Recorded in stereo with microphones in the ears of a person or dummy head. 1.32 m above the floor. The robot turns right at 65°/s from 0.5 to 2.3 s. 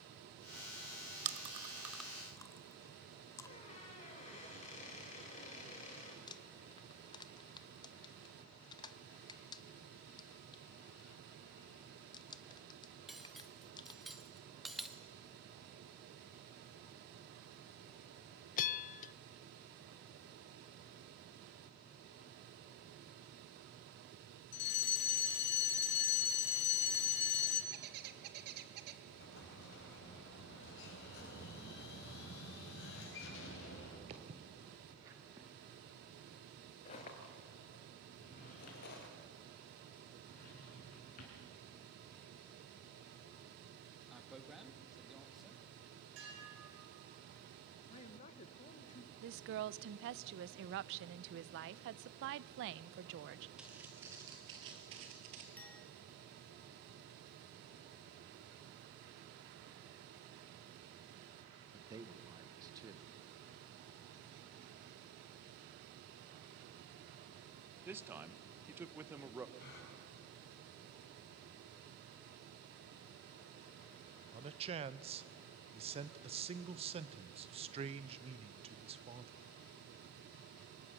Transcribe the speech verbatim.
This girl's tempestuous eruption into his life had supplied flame for George. But they were pirates, too. This time, he took with him a rope. On a chance, he sent a single sentence of strange meaning to his father.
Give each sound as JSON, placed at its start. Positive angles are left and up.
{"t": 1.2, "sound": "chewing", "side_deg": -45, "distance_m": 0.8}
{"t": 3.5, "sound": "a squeak", "side_deg": 40, "distance_m": 3.0}
{"t": 6.3, "sound": "crumpling", "side_deg": 25, "distance_m": 0.6}
{"t": 13.1, "sound": "cutlery clinking", "side_deg": 0, "distance_m": 0.7}
{"t": 18.6, "sound": "a bell", "side_deg": 45, "distance_m": 0.6}
{"t": 24.5, "sound": "a fire alarm", "side_deg": 60, "distance_m": 2.5}
{"t": 27.7, "sound": "a bird", "side_deg": -60, "distance_m": 1.6}
{"t": 29.0, "sound": "an explosion", "side_deg": 70, "distance_m": 4.0}
{"t": 34.1, "sound": "footsteps", "side_deg": -35, "distance_m": 1.6}
{"t": 38.2, "sound": "a drawer", "side_deg": 55, "distance_m": 4.0}
{"t": 44.1, "sound": "a man speaking", "side_deg": -5, "distance_m": 1.6}
{"t": 46.2, "sound": "dishes clattering", "side_deg": -85, "distance_m": 7.0}
{"t": 47.9, "sound": "a man speaking", "side_deg": 45, "distance_m": 0.9}
{"t": 49.2, "sound": "a woman speaking", "side_deg": -70, "distance_m": 0.6}
{"t": 53.6, "sound": "footsteps", "side_deg": -5, "distance_m": 1.9}
{"t": 55.6, "sound": "a clink", "side_deg": 15, "distance_m": 1.8}
{"t": 61.7, "sound": "a man speaking", "side_deg": -20, "distance_m": 0.9}
{"t": 67.8, "sound": "a man speaking", "side_deg": -15, "distance_m": 0.8}
{"t": 69.6, "sound": "a gasp", "side_deg": 60, "distance_m": 6.0}
{"t": 74.3, "sound": "a man speaking", "side_deg": -30, "distance_m": 0.7}